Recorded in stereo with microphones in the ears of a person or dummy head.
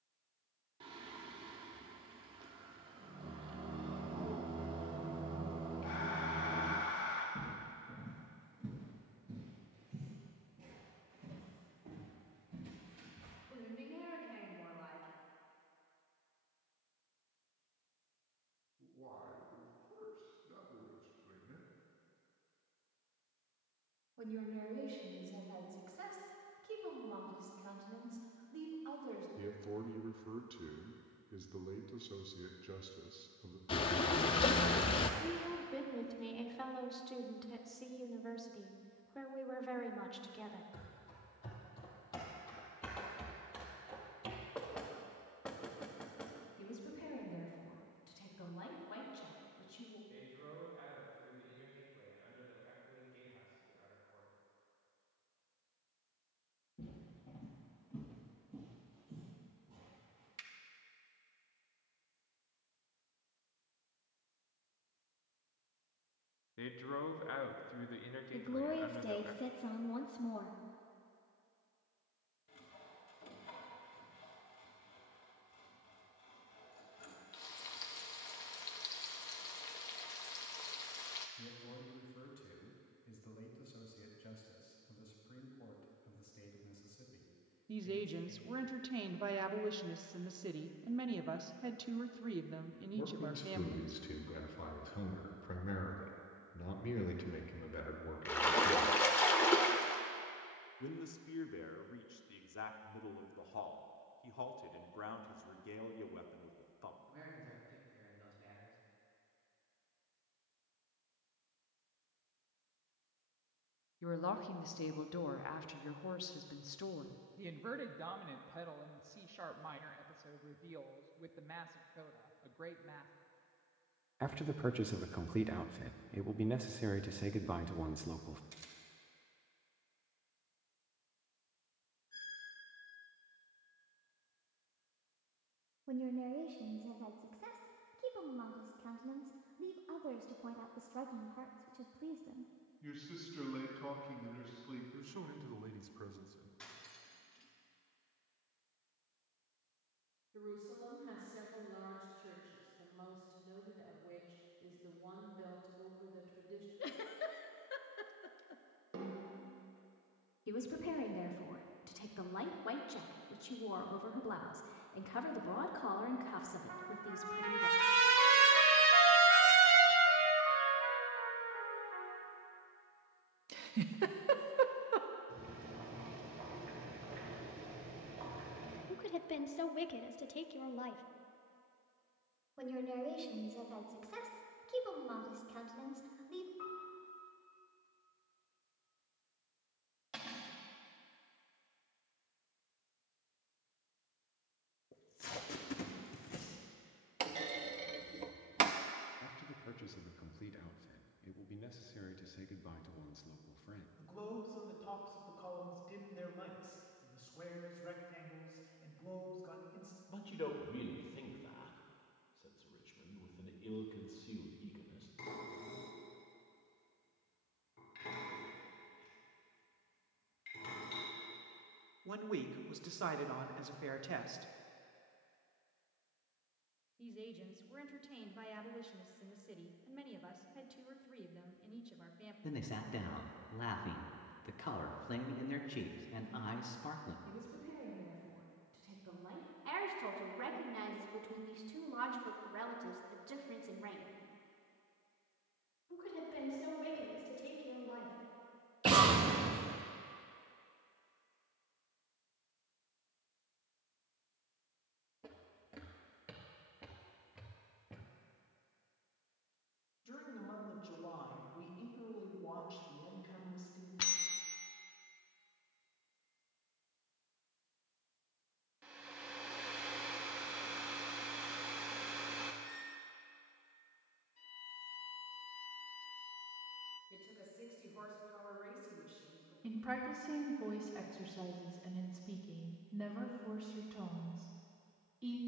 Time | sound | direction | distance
0.8 | singing | 25° right (ahead or behind) | 0.8 m
5.8 | breathing | 50° left (ahead or behind) | 1.3 m
7.3 | footsteps | 25° left (ahead or behind) | 1.8 m
13.5 | a woman speaking | 5° right (ahead or behind) | 5 m
18.8 | a man speaking | 85° right | 3.5 m
24.2 | a woman speaking | 80° right | 3 m
29.4 | a man speaking | 25° right (ahead or behind) | 0.7 m
33.7 | breathing | 30° left (ahead or behind) | 0.6 m
35.2 | a woman speaking | centre (ahead or behind) | 1.2 m
40.7 | running footsteps | 40° left (ahead or behind) | 3.5 m
44.5 | knocking | 5° left (ahead or behind) | 1.1 m
46.6 | a woman speaking | 80° left | 2.5 m
50.1 | a man speaking | 70° right (ahead or behind) | 4 m
56.8 | footsteps | 45° left (ahead or behind) | 2.5 m
60.4 | a finger snap | 20° right (ahead or behind) | 0.7 m
66.6 | a man speaking | 70° left (ahead or behind) | 0.7 m
68.3 | a woman speaking | 25° left (ahead or behind) | 0.5 m
72.5 | sawing | 45° left (ahead or behind) | 2.5 m
77.3 | frying | 20° left (ahead or behind) | 0.6 m
81.4 | a man speaking | 35° left (ahead or behind) | 1.8 m
87.7 | a woman speaking | 25° right (ahead or behind) | 0.6 m
93.0 | a man speaking | 45° left (ahead or behind) | 1.4 m
98.2 | a splash | 15° left (ahead or behind) | 0.8 m
100.8 | a man speaking | 60° left (ahead or behind) | 0.7 m
107.1 | a man speaking | 85° right | 5 m
114.0 | a woman speaking | 65° left (ahead or behind) | 0.6 m
117.4 | a woman speaking | 15° right (ahead or behind) | 0.6 m
124.2 | a man speaking | 10° right (ahead or behind) | 0.5 m
128.5 | a camera shutter | 15° right (ahead or behind) | 1.4 m
132.1 | a squeak | 20° left (ahead or behind) | 1.8 m
135.9 | a woman speaking | 45° right (ahead or behind) | 0.6 m
142.8 | a man speaking | 5° right (ahead or behind) | 3 m
144.9 | a man speaking | 80° right | 0.9 m
146.6 | cutlery clinking | 5° left (ahead or behind) | 1.7 m
150.3 | a woman speaking | 65° right (ahead or behind) | 1.6 m
156.8 | a giggle | 55° left (ahead or behind) | 0.6 m
158.9 | a snare drum | 70° right (ahead or behind) | 4 m
160.5 | a woman speaking | 60° left (ahead or behind) | 1.0 m
166.7 | a trumpet | 60° right (ahead or behind) | 3.5 m
173.5 | a giggle | 50° right (ahead or behind) | 0.5 m
175.3 | boiling | 45° right (ahead or behind) | 2.5 m
178.9 | a woman speaking | 35° left (ahead or behind) | 0.6 m
182.6 | a woman speaking | centre (ahead or behind) | 1.6 m
186.6 | a piano | 65° left (ahead or behind) | 2.5 m
190.1 | cutlery clinking | 10° right (ahead or behind) | 2.0 m
194.9 | tape being pulled | 45° left (ahead or behind) | 1.0 m
197.2 | a clunk | 35° right (ahead or behind) | 0.5 m
199.2 | a man speaking | 55° left (ahead or behind) | 0.8 m
204.0 | a man speaking | 10° left (ahead or behind) | 2.5 m
210.1 | a man speaking | 25° left (ahead or behind) | 1.4 m
215.2 | dishes clattering | 55° left (ahead or behind) | 4 m
222.1 | a man speaking | 65° right (ahead or behind) | 0.9 m
227.0 | a woman speaking | 5° right (ahead or behind) | 1.1 m
232.4 | a man speaking | 40° left (ahead or behind) | 1.1 m
237.2 | a woman speaking | 80° right | 1.6 m
239.7 | a woman speaking | 65° right (ahead or behind) | 1.6 m
245.9 | a woman speaking | 65° left (ahead or behind) | 5 m
248.8 | an explosion | 25° right (ahead or behind) | 0.6 m
255.2 | footsteps | 20° right (ahead or behind) | 1.8 m
260.1 | a woman speaking | 30° left (ahead or behind) | 3 m
264.0 | a bell | 65° left (ahead or behind) | 0.7 m
268.8 | a hair dryer | 10° right (ahead or behind) | 0.9 m
272.6 | a squeak | 10° left (ahead or behind) | 4.5 m
274.4 | a violin | 35° left (ahead or behind) | 0.7 m
277.1 | a woman speaking | 5° right (ahead or behind) | 4.5 m
279.6 | a woman speaking | 10° right (ahead or behind) | 1.3 m